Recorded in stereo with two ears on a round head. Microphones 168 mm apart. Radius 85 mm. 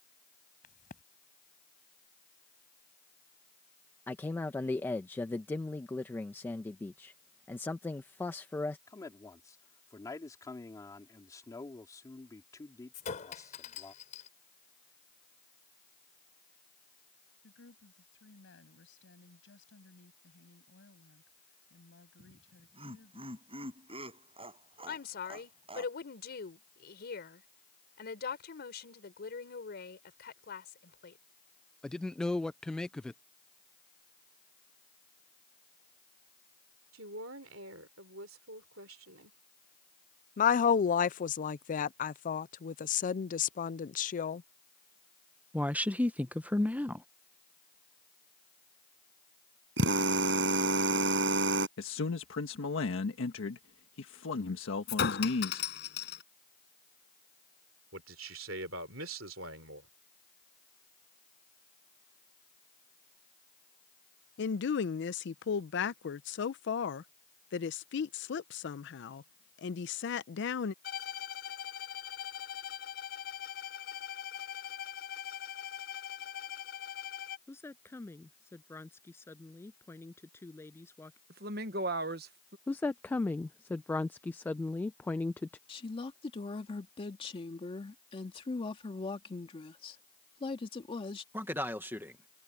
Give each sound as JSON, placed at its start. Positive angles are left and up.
{"t": 0.6, "sound": "a crack", "side_deg": 45}
{"t": 4.1, "sound": "a man speaking", "side_deg": 10}
{"t": 8.9, "sound": "a man speaking", "side_deg": 20}
{"t": 12.9, "sound": "a clink", "side_deg": 40}
{"t": 17.4, "sound": "a woman speaking", "side_deg": 70}
{"t": 22.2, "sound": "laughter", "side_deg": -30}
{"t": 24.9, "sound": "a woman speaking", "side_deg": 60}
{"t": 31.8, "sound": "a man speaking", "side_deg": 5}
{"t": 36.9, "sound": "a woman speaking", "side_deg": -80}
{"t": 40.4, "sound": "a woman speaking", "side_deg": 45}
{"t": 45.5, "sound": "a woman speaking", "side_deg": -10}
{"t": 49.8, "sound": "a drill", "side_deg": -70}
{"t": 51.8, "sound": "a man speaking", "side_deg": 80}
{"t": 54.9, "sound": "a clink", "side_deg": 55}
{"t": 57.9, "sound": "a man speaking", "side_deg": -75}
{"t": 64.4, "sound": "a woman speaking", "side_deg": 65}
{"t": 70.8, "sound": "a violin", "side_deg": 60}
{"t": 77.5, "sound": "a woman speaking", "side_deg": 15}
{"t": 81.3, "sound": "a woman speaking", "side_deg": -55}
{"t": 82.7, "sound": "a woman speaking", "side_deg": 10}
{"t": 85.7, "sound": "a woman speaking", "side_deg": 30}
{"t": 91.3, "sound": "a man speaking", "side_deg": -10}